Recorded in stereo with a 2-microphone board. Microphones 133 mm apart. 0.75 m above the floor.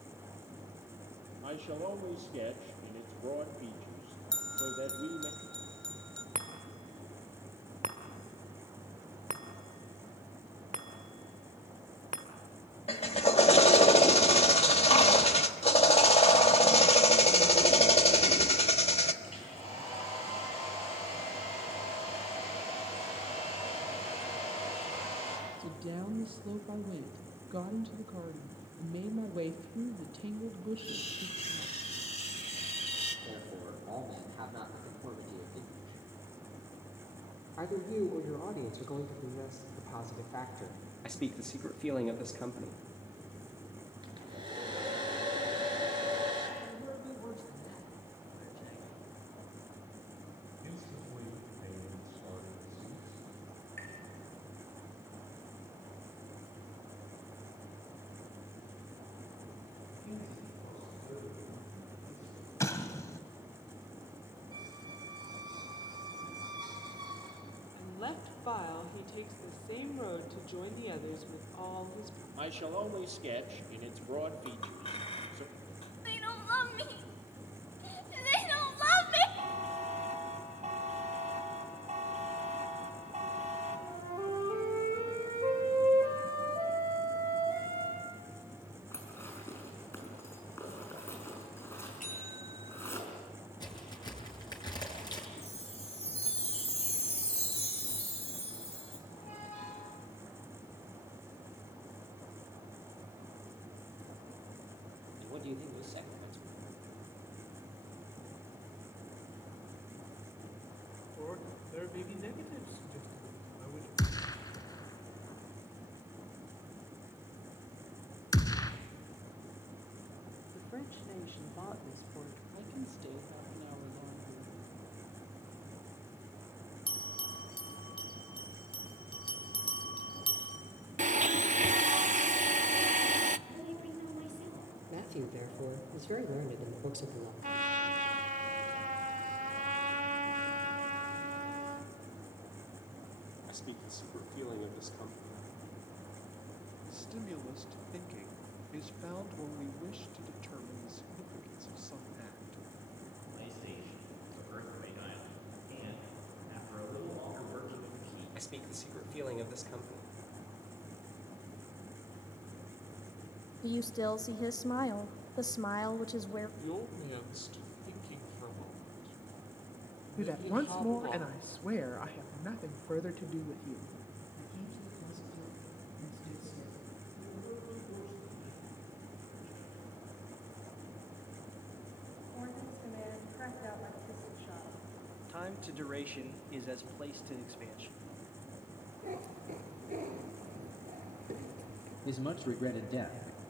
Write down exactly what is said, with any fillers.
I shall always sketch in its broad features so that we may... Down the slope I went, got into the garden, and made my way through the tangled bushes. Therefore, all men have not the conformity of image. Either you or your audience are going to possess the positive factor. I speak the secret feeling of this company. Left file, he takes the same road to join the others with all his... I shall always sketch in its broad features. So they don't love me! They don't love me! What do you think those sacraments were? Or there may be negatives suggested. I would. The French nation bought this port. I can stay half an hour longer. Matthew, therefore, is very learned in the books of the law. I speak the secret feeling of this company. The stimulus to thinking is found when we wish to determine the significance of some act. PlayStation, the earthquake island, and after a little longer working with the key, I speak the secret feeling of this company. You still see his smile, the smile which is where... The old man stood thinking for a moment. Do that once more, and I swear I have nothing further to do with you. I came to the possibility and stood still. Ornamen's command cracked out like pistol shot. Time to duration is as place to expansion. His much regretted death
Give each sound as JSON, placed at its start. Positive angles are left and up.
{"t": 1.4, "sound": "a man speaking", "side_deg": -55, "distance_m": 1.1}
{"t": 4.3, "sound": "a bell", "side_deg": 5, "distance_m": 1.5}
{"t": 6.3, "sound": "a chime", "side_deg": -70, "distance_m": 1.7}
{"t": 12.9, "sound": "a drill", "side_deg": 50, "distance_m": 1.3}
{"t": 19.2, "sound": "a hair dryer", "side_deg": 50, "distance_m": 9.0}
{"t": 25.6, "sound": "a woman speaking", "side_deg": -40, "distance_m": 1.3}
{"t": 30.8, "sound": "cutlery clinking", "side_deg": 55, "distance_m": 2.5}
{"t": 33.2, "sound": "a man speaking", "side_deg": -35, "distance_m": 2.5}
{"t": 37.6, "sound": "a man speaking", "side_deg": 25, "distance_m": 1.9}
{"t": 41.0, "sound": "a man speaking", "side_deg": 5, "distance_m": 1.3}
{"t": 44.0, "sound": "a hair dryer", "side_deg": -35, "distance_m": 5.5}
{"t": 46.6, "sound": "a man speaking", "side_deg": 30, "distance_m": 6.5}
{"t": 50.6, "sound": "a man speaking", "side_deg": -25, "distance_m": 3.5}
{"t": 53.8, "sound": "tapping", "side_deg": 20, "distance_m": 6.0}
{"t": 59.9, "sound": "a man speaking", "side_deg": 60, "distance_m": 6.5}
{"t": 62.6, "sound": "an explosion", "side_deg": 20, "distance_m": 1.6}
{"t": 64.5, "sound": "a squeak", "side_deg": -30, "distance_m": 2.0}
{"t": 67.8, "sound": "a woman speaking", "side_deg": 40, "distance_m": 2.0}
{"t": 72.4, "sound": "a man speaking", "side_deg": -55, "distance_m": 1.8}
{"t": 74.5, "sound": "a clink", "side_deg": 45, "distance_m": 2.0}
{"t": 76.0, "sound": "crying", "side_deg": 15, "distance_m": 1.0}
{"t": 79.4, "sound": "a buzzer", "side_deg": -60, "distance_m": 4.5}
{"t": 83.9, "sound": "a flute", "side_deg": -25, "distance_m": 5.5}
{"t": 88.9, "sound": "dishes clattering", "side_deg": 20, "distance_m": 5.5}
{"t": 92.0, "sound": "a bell", "side_deg": 85, "distance_m": 7.0}
{"t": 93.6, "sound": "a crack", "side_deg": 30, "distance_m": 7.5}
{"t": 95.4, "sound": "a chime", "side_deg": 50, "distance_m": 4.5}
{"t": 99.1, "sound": "a squeak", "side_deg": 65, "distance_m": 2.5}
{"t": 105.2, "sound": "a man speaking", "side_deg": -45, "distance_m": 2.5}
{"t": 111.2, "sound": "a man speaking", "side_deg": 15, "distance_m": 3.0}
{"t": 114.0, "sound": "a gunshot", "side_deg": 30, "distance_m": 1.2}
{"t": 120.5, "sound": "a woman speaking", "side_deg": 15, "distance_m": 1.8}
{"t": 122.5, "sound": "a woman speaking", "side_deg": -55, "distance_m": 1.7}
{"t": 126.9, "sound": "a bell", "side_deg": 40, "distance_m": 3.5}
{"t": 131.0, "sound": "a blender", "side_deg": -65, "distance_m": 0.6}
{"t": 133.5, "sound": "a woman speaking", "side_deg": -60, "distance_m": 8.5}
{"t": 134.9, "sound": "a man speaking", "side_deg": -65, "distance_m": 2.5}
{"t": 137.4, "sound": "a trumpet", "side_deg": -75, "distance_m": 1.8}
{"t": 143.5, "sound": "a man speaking", "side_deg": 35, "distance_m": 2.0}
{"t": 146.9, "sound": "a man speaking", "side_deg": -5, "distance_m": 1.5}
{"t": 153.3, "sound": "a man speaking", "side_deg": -25, "distance_m": 10.0}
{"t": 158.3, "sound": "a man speaking", "side_deg": 0, "distance_m": 2.5}
{"t": 163.6, "sound": "a woman speaking", "side_deg": 30, "distance_m": 0.9}
{"t": 166.6, "sound": "a woman speaking", "side_deg": 45, "distance_m": 1.8}
{"t": 170.2, "sound": "a woman speaking", "side_deg": 10, "distance_m": 1.1}
{"t": 174.4, "sound": "a man speaking", "side_deg": 65, "distance_m": 5.0}
{"t": 177.2, "sound": "a man speaking", "side_deg": 65, "distance_m": 9.0}
{"t": 182.3, "sound": "a woman speaking", "side_deg": 15, "distance_m": 5.5}
{"t": 185.3, "sound": "a man speaking", "side_deg": -10, "distance_m": 1.4}
{"t": 189.0, "sound": "a cat meowing", "side_deg": -80, "distance_m": 2.5}
{"t": 192.1, "sound": "a man speaking", "side_deg": 35, "distance_m": 1.4}